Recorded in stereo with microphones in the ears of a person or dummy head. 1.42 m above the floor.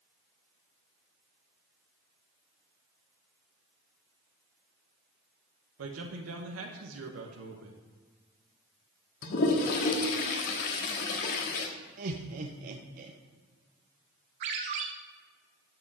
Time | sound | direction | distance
5.8 | a man speaking | 85° right | 1.1 m
9.2 | a toilet flushing | 55° left (ahead or behind) | 1.3 m
12.0 | laughter | 50° right (ahead or behind) | 0.9 m
14.4 | a ringtone | 30° right (ahead or behind) | 0.8 m